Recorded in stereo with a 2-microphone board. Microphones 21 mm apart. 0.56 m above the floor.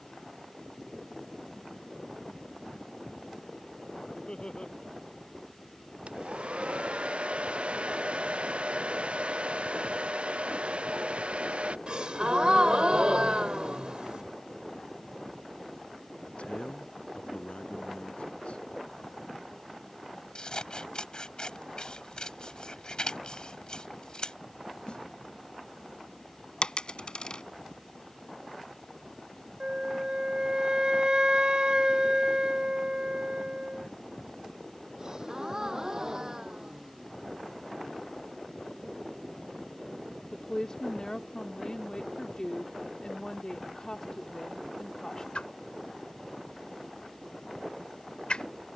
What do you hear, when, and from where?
4.2 s laughter: 45° left (ahead or behind)
6.1 s a hair dryer: 80° right
11.9 s a gasp: 55° right (ahead or behind)
16.3 s a man speaking: 85° left
20.4 s scissors: 45° left (ahead or behind)
24.9 s a snare drum: 60° left (ahead or behind)
26.6 s a dropped coin: 50° left (ahead or behind)
29.6 s a flute: 45° right (ahead or behind)
35.0 s a gasp: 35° right (ahead or behind)
40.3 s a woman speaking: 40° left (ahead or behind)
45.4 s a whoosh: 70° left (ahead or behind)